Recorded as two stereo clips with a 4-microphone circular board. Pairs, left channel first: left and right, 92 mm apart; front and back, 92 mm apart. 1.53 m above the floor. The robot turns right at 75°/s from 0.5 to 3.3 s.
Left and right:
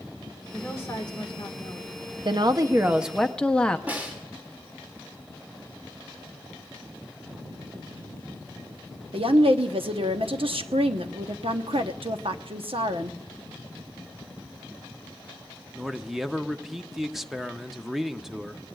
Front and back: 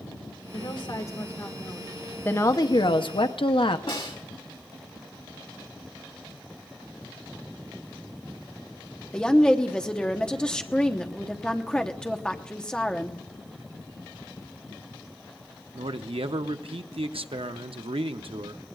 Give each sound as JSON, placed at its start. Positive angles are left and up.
{"t": 0.5, "sound": "a woman speaking", "azimuth_deg": 10, "distance_m": 1.7}
{"t": 2.2, "sound": "a woman speaking", "azimuth_deg": -70, "distance_m": 0.7}
{"t": 3.9, "sound": "a snare drum", "azimuth_deg": -15, "distance_m": 3.5}
{"t": 9.1, "sound": "a woman speaking", "azimuth_deg": -80, "distance_m": 0.9}
{"t": 15.7, "sound": "a man speaking", "azimuth_deg": -175, "distance_m": 0.6}